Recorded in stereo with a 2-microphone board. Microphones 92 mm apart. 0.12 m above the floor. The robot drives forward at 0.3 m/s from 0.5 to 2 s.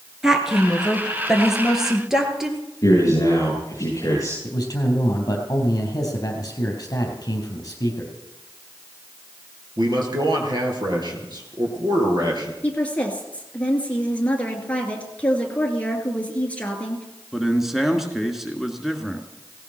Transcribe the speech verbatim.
Pat came over, but his most seductive... Here it is now, if you care. It was turned on, but only a hiss of atmospheric static came from the speaker. We must go on half rations, or quarter rations. He persists, then sees his mother in private, kills a courtier who was eavesdropping. But in Sam's case, it was different.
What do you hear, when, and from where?
0.2 s a woman speaking: 5° right (ahead or behind), 1.8 m
2.8 s a man speaking: 40° left (ahead or behind), 8.5 m
4.4 s a man speaking: 45° left (ahead or behind), 3 m
9.8 s a man speaking: 50° right (ahead or behind), 2.5 m
12.6 s a woman speaking: 15° left (ahead or behind), 2.5 m
17.3 s a man speaking: 5° right (ahead or behind), 1.5 m